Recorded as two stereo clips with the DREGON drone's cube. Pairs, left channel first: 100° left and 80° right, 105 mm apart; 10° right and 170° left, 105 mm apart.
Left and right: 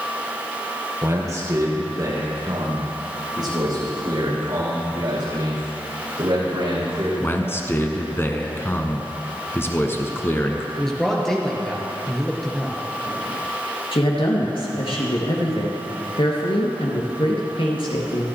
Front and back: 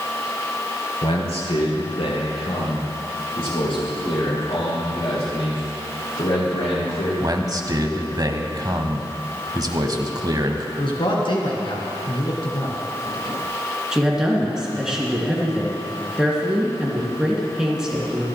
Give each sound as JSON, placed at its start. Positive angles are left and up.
{"t": 1.0, "sound": "a man speaking", "azimuth_deg": -20, "distance_m": 3.5}
{"t": 7.2, "sound": "a man speaking", "azimuth_deg": 150, "distance_m": 1.3}
{"t": 10.8, "sound": "a man speaking", "azimuth_deg": 15, "distance_m": 3.0}
{"t": 13.9, "sound": "a woman speaking", "azimuth_deg": 85, "distance_m": 3.5}